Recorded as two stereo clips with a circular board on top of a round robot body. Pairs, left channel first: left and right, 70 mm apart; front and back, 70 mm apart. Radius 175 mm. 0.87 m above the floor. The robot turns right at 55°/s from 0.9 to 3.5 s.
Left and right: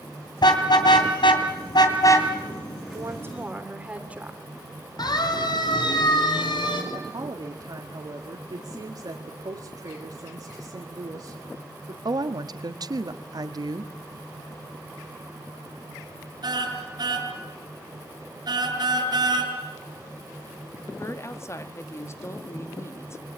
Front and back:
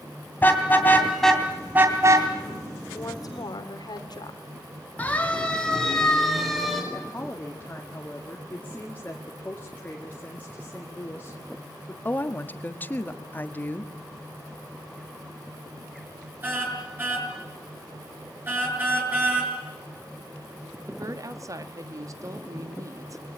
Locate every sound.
0.4 s a car horn: 65° left, 2.5 m; by 2.3 s 145° left, 2.5 m
2.9 s a woman speaking: 50° right, 3 m; by 4.4 s 20° right, 3 m
5.0 s a siren: 70° left, 3 m; by 6.8 s 90° left, 5 m
6.9 s a woman speaking: 65° right, 2 m
12.1 s a woman speaking: 65° right, 1.7 m
16.4 s a car horn: 115° right, 7 m
20.9 s a woman speaking: 140° left, 1.7 m